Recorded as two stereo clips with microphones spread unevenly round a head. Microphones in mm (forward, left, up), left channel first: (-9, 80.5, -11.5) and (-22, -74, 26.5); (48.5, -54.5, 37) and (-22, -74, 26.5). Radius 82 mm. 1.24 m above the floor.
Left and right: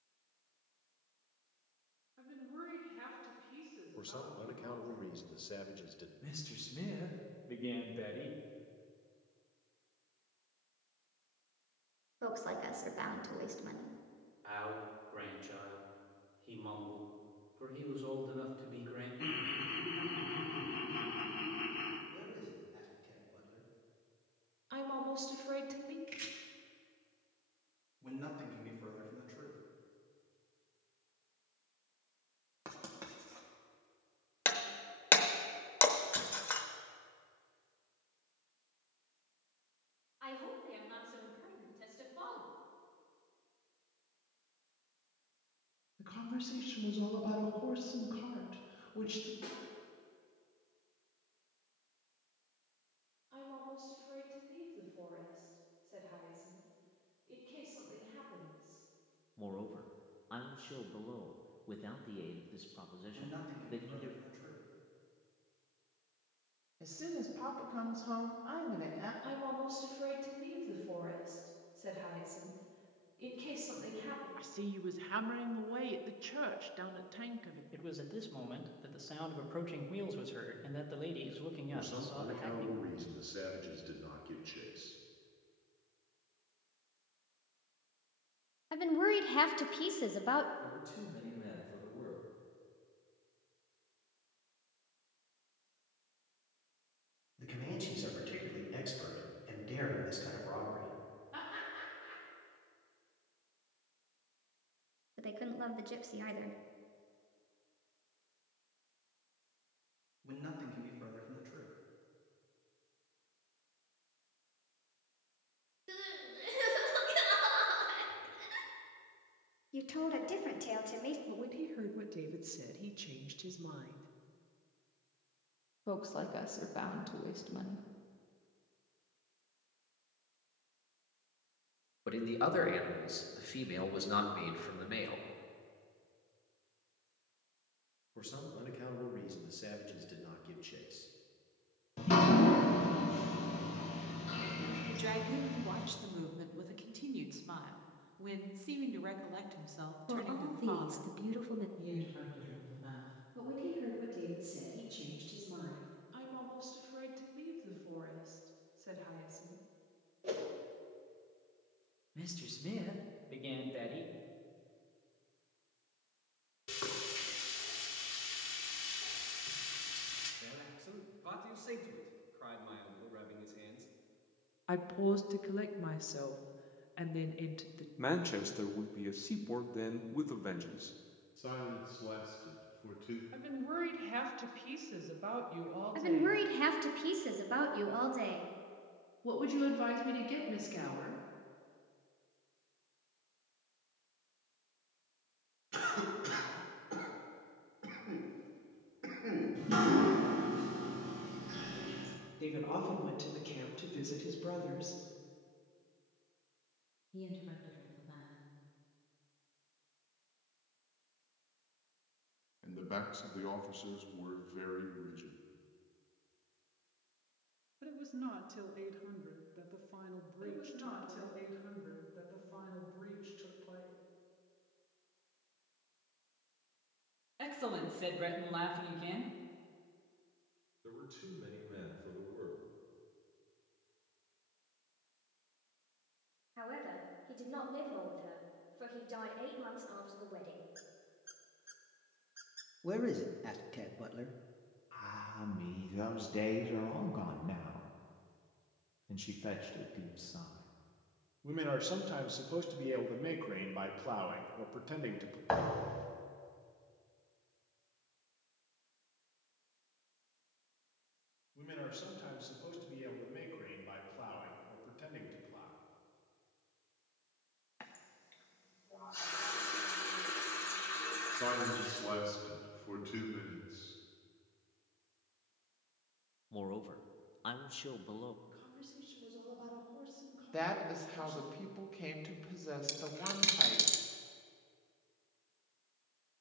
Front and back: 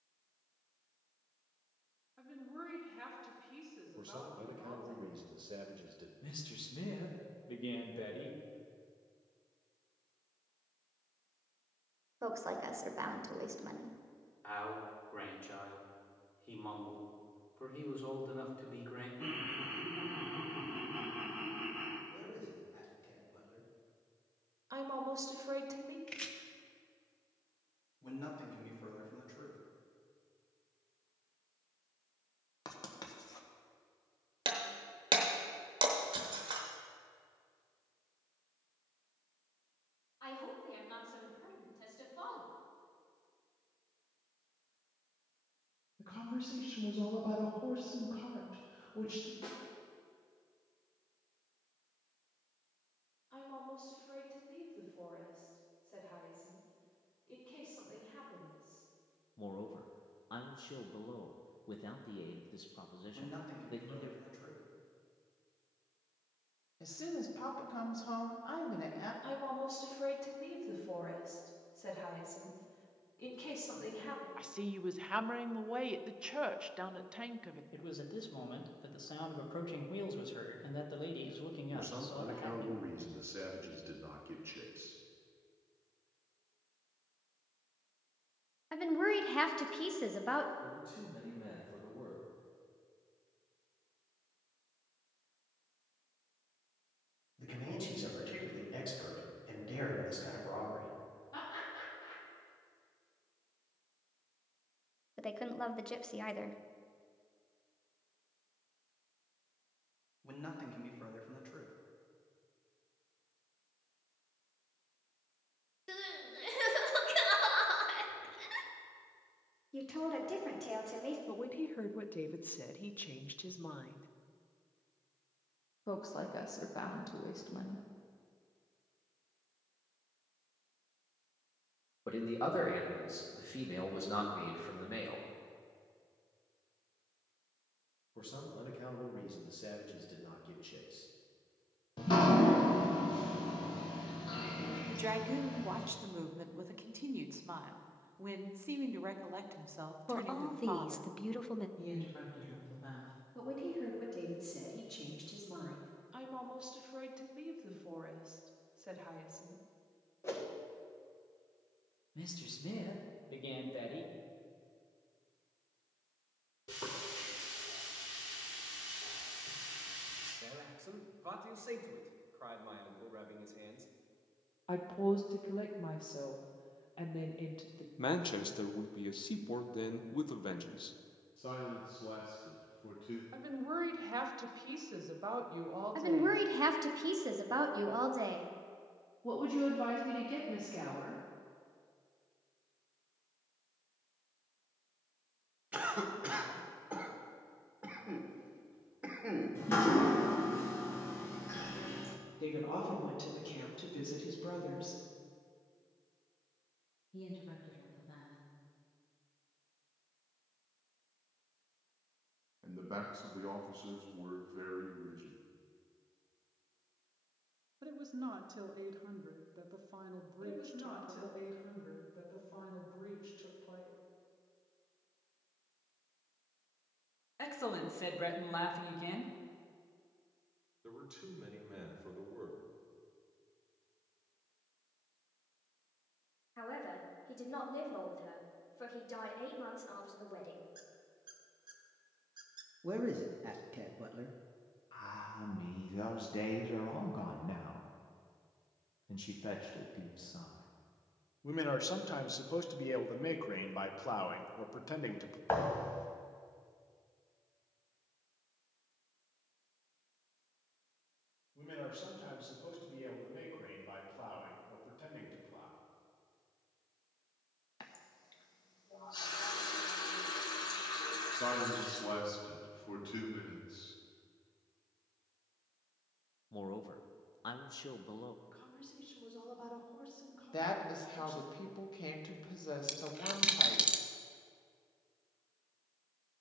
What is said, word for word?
For some unaccountable reason, the savages did. "Mister Smith," began Betty. Folks like us are bound to waste money. "Our grandchild," he mumbled, for he was old enough to be grand. "Where is it?" asked the cat butler. I'm almost afraid to leave. When nothing can be further from the truth. I hope they are not so impertinent as to follow. The conversation was all about a horse and cart, which the... I'm almost afraid to leave the forest, said Hyacinth, in case something happens. Moreover, I'll show below, without the aid of this proposition, when nothing can be further neither... from the truth. As soon as Papa comes home, I'm going to... I'm almost afraid to leave the forest, said Hyacinth, in case something happens. I see you was hammering away at the church down at Tankerville. It was at this moment that the sound of approaching wheels was heard, and that the ladies, looking up, saw the happening. For some unaccountable reason, the savages did not give chase. I've been worried half to pieces about... There were too many men for the work. The Comanches are particularly expert and daring in this kind of robbery. But they couldn't love the gypsy either. When nothing can be further from the truth. You told a different tale to me. But when he heard what David said, he changed his mind. Folks like us are bound to waste money. But in the other animals, the female was not made from the male. For some unaccountable reason, the savages did not give chase. The dragoon watched the movement with a continued smile, when, seeming to recollect himself, For turning all to the these, father, the beautiful... He interrupted her with a laugh. But when he heard what David said, he changed his mind. I'm almost afraid to leave the forest, said Hyacinth. Mister Smith, began Betty. Well, Axum, what do you say to it? Cried my uncle, rubbing his hands. I paused to collect myself, and then entered the... Manchester would be a seaport then with a vengeance. Silence lasted for two... I've been worried half to pieces about you all day. I've been worried half to pieces about you all day. What would you advise me to get, Miss Gower? David often went to the camp to visit his brothers. He interrupted her with a laugh. And the backs of the officers were very rigid. But it was not till eight hundred that the final breach. It was not till eight hundred that the final breach took place. Excellent, said Breton, laughing again. There were too many men for the work. However, he did not live long with her, for he died eight months after the wedding. Where is it? Asked Ted Butler. Ah me, those days are all gone now. And she fetched a deep sigh. Women are sometimes supposed to be able to make rain by plowing or pretending to plow. Women are sometimes supposed to be able to make rain by plowing or pretending to plow. Silence lasted for two minutes. Moreover, I will show below. The conversation was all about a horse and cart. That is how the people came to possess the worm pipe.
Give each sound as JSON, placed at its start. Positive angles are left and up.
{"t": 2.2, "sound": "a woman speaking", "azimuth_deg": -70, "distance_m": 2.5}
{"t": 4.0, "sound": "a man speaking", "azimuth_deg": 150, "distance_m": 0.8}
{"t": 6.2, "sound": "a man speaking", "azimuth_deg": 15, "distance_m": 1.5}
{"t": 12.2, "sound": "a woman speaking", "azimuth_deg": -120, "distance_m": 1.3}
{"t": 14.4, "sound": "a man speaking", "azimuth_deg": -50, "distance_m": 3.0}
{"t": 19.2, "sound": "laughter", "azimuth_deg": 90, "distance_m": 2.0}
{"t": 22.1, "sound": "a man speaking", "azimuth_deg": -30, "distance_m": 4.5}
{"t": 24.7, "sound": "a woman speaking", "azimuth_deg": -120, "distance_m": 1.3}
{"t": 26.1, "sound": "chopping", "azimuth_deg": -60, "distance_m": 1.3}
{"t": 28.0, "sound": "a man speaking", "azimuth_deg": -10, "distance_m": 4.0}
{"t": 32.6, "sound": "writing", "azimuth_deg": -15, "distance_m": 1.3}
{"t": 34.5, "sound": "breaking glass", "azimuth_deg": 170, "distance_m": 0.8}
{"t": 40.2, "sound": "a woman speaking", "azimuth_deg": -10, "distance_m": 4.5}
{"t": 46.0, "sound": "a woman speaking", "azimuth_deg": 75, "distance_m": 2.0}
{"t": 49.4, "sound": "a snare drum", "azimuth_deg": 30, "distance_m": 3.0}
{"t": 53.3, "sound": "a woman speaking", "azimuth_deg": -30, "distance_m": 3.0}
{"t": 59.4, "sound": "a man speaking", "azimuth_deg": 0, "distance_m": 0.5}
{"t": 63.1, "sound": "a man speaking", "azimuth_deg": -20, "distance_m": 3.0}
{"t": 66.8, "sound": "a woman speaking", "azimuth_deg": -20, "distance_m": 1.3}
{"t": 69.2, "sound": "a woman speaking", "azimuth_deg": -35, "distance_m": 2.5}
{"t": 74.4, "sound": "a woman speaking", "azimuth_deg": -85, "distance_m": 0.7}
{"t": 77.7, "sound": "a man speaking", "azimuth_deg": -5, "distance_m": 1.1}
{"t": 81.7, "sound": "a man speaking", "azimuth_deg": -110, "distance_m": 2.5}
{"t": 88.7, "sound": "a woman speaking", "azimuth_deg": 105, "distance_m": 0.6}
{"t": 90.6, "sound": "a man speaking", "azimuth_deg": 50, "distance_m": 1.6}
{"t": 97.4, "sound": "a man speaking", "azimuth_deg": 25, "distance_m": 4.0}
{"t": 101.3, "sound": "laughter", "azimuth_deg": -15, "distance_m": 3.5}
{"t": 105.2, "sound": "a woman speaking", "azimuth_deg": -65, "distance_m": 0.7}
{"t": 110.2, "sound": "a man speaking", "azimuth_deg": -60, "distance_m": 1.4}
{"t": 115.9, "sound": "crying", "azimuth_deg": -65, "distance_m": 1.7}
{"t": 119.7, "sound": "a woman speaking", "azimuth_deg": 105, "distance_m": 1.3}
{"t": 121.3, "sound": "a woman speaking", "azimuth_deg": -50, "distance_m": 0.8}
{"t": 125.9, "sound": "a woman speaking", "azimuth_deg": 55, "distance_m": 0.7}
{"t": 132.1, "sound": "a man speaking", "azimuth_deg": 80, "distance_m": 1.2}
{"t": 138.2, "sound": "a man speaking", "azimuth_deg": 45, "distance_m": 1.5}
{"t": 142.0, "sound": "dripping", "azimuth_deg": 45, "distance_m": 1.0}
{"t": 144.9, "sound": "a woman speaking", "azimuth_deg": -110, "distance_m": 1.1}
{"t": 150.1, "sound": "a woman speaking", "azimuth_deg": -65, "distance_m": 0.9}
{"t": 151.8, "sound": "a woman speaking", "azimuth_deg": -40, "distance_m": 1.9}
{"t": 153.3, "sound": "a woman speaking", "azimuth_deg": -60, "distance_m": 2.5}
{"t": 156.1, "sound": "a woman speaking", "azimuth_deg": -85, "distance_m": 1.7}
{"t": 160.2, "sound": "a whoosh", "azimuth_deg": -40, "distance_m": 1.5}
{"t": 162.2, "sound": "a man speaking", "azimuth_deg": 5, "distance_m": 1.6}
{"t": 166.7, "sound": "frying", "azimuth_deg": 80, "distance_m": 1.8}
{"t": 170.4, "sound": "a man speaking", "azimuth_deg": -110, "distance_m": 1.6}
{"t": 174.7, "sound": "a woman speaking", "azimuth_deg": 65, "distance_m": 0.7}
{"t": 178.0, "sound": "a man speaking", "azimuth_deg": 10, "distance_m": 0.7}
{"t": 181.4, "sound": "a man speaking", "azimuth_deg": 45, "distance_m": 0.9}
{"t": 183.3, "sound": "a woman speaking", "azimuth_deg": -145, "distance_m": 1.0}
{"t": 185.9, "sound": "a woman speaking", "azimuth_deg": -130, "distance_m": 0.7}
{"t": 189.2, "sound": "a woman speaking", "azimuth_deg": 70, "distance_m": 1.6}
{"t": 195.7, "sound": "a cough", "azimuth_deg": -95, "distance_m": 2.0}
{"t": 199.6, "sound": "dripping", "azimuth_deg": -40, "distance_m": 1.6}
{"t": 202.4, "sound": "a woman speaking", "azimuth_deg": 40, "distance_m": 2.5}
{"t": 207.1, "sound": "a woman speaking", "azimuth_deg": 30, "distance_m": 1.2}
{"t": 212.6, "sound": "a man speaking", "azimuth_deg": 140, "distance_m": 1.1}
{"t": 217.8, "sound": "a woman speaking", "azimuth_deg": -140, "distance_m": 0.7}
{"t": 220.4, "sound": "a woman speaking", "azimuth_deg": 0, "distance_m": 4.5}
{"t": 227.4, "sound": "a man speaking", "azimuth_deg": -35, "distance_m": 1.4}
{"t": 230.8, "sound": "a man speaking", "azimuth_deg": -80, "distance_m": 2.5}
{"t": 236.6, "sound": "a man speaking", "azimuth_deg": -30, "distance_m": 2.5}
{"t": 240.8, "sound": "a squeak", "azimuth_deg": -160, "distance_m": 0.7}
{"t": 242.8, "sound": "a man speaking", "azimuth_deg": 160, "distance_m": 0.6}
{"t": 244.9, "sound": "a man speaking", "azimuth_deg": 35, "distance_m": 0.7}
{"t": 251.4, "sound": "a man speaking", "azimuth_deg": -25, "distance_m": 0.9}
{"t": 255.5, "sound": "a thud", "azimuth_deg": -15, "distance_m": 1.4}
{"t": 261.6, "sound": "a man speaking", "azimuth_deg": 55, "distance_m": 2.5}
{"t": 267.8, "sound": "a running tap", "azimuth_deg": 5, "distance_m": 0.8}
{"t": 271.3, "sound": "a man speaking", "azimuth_deg": 10, "distance_m": 2.0}
{"t": 276.5, "sound": "a man speaking", "azimuth_deg": 50, "distance_m": 0.5}
{"t": 278.4, "sound": "a woman speaking", "azimuth_deg": -50, "distance_m": 3.0}
{"t": 280.5, "sound": "a woman speaking", "azimuth_deg": 0, "distance_m": 1.2}
{"t": 282.9, "sound": "a dropped coin", "azimuth_deg": -85, "distance_m": 0.5}